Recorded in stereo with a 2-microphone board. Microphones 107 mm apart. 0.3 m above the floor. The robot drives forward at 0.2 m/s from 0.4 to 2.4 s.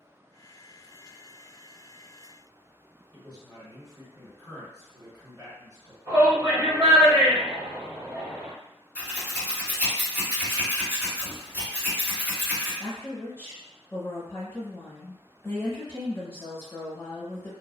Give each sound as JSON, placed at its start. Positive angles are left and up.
{"t": 3.1, "sound": "a man speaking", "side_deg": -35, "distance_m": 2.0}
{"t": 6.1, "sound": "a shout", "side_deg": -30, "distance_m": 1.5}
{"t": 8.9, "sound": "scissors", "side_deg": -25, "distance_m": 1.7}
{"t": 12.8, "sound": "a woman speaking", "side_deg": 20, "distance_m": 0.9}